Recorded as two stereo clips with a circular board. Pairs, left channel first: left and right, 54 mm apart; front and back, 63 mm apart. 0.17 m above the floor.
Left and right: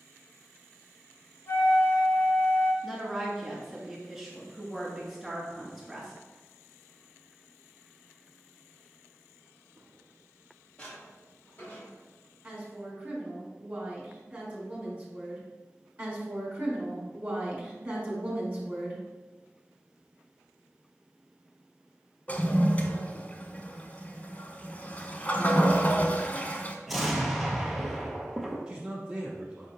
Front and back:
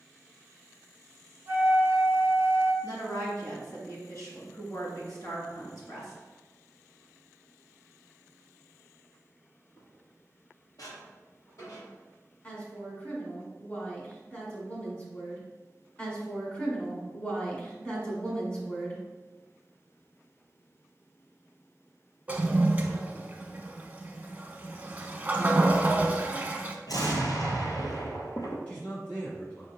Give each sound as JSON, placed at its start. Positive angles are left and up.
{"t": 1.5, "sound": "a flute", "azimuth_deg": 120, "distance_m": 0.6}
{"t": 2.8, "sound": "a woman speaking", "azimuth_deg": -5, "distance_m": 1.8}
{"t": 9.8, "sound": "footsteps", "azimuth_deg": -25, "distance_m": 1.4}
{"t": 12.4, "sound": "a woman speaking", "azimuth_deg": -45, "distance_m": 1.5}
{"t": 16.0, "sound": "a woman speaking", "azimuth_deg": -55, "distance_m": 1.5}
{"t": 22.3, "sound": "a toilet flushing", "azimuth_deg": 130, "distance_m": 0.5}
{"t": 26.9, "sound": "an explosion", "azimuth_deg": 0, "distance_m": 0.9}
{"t": 28.7, "sound": "a man speaking", "azimuth_deg": -40, "distance_m": 1.2}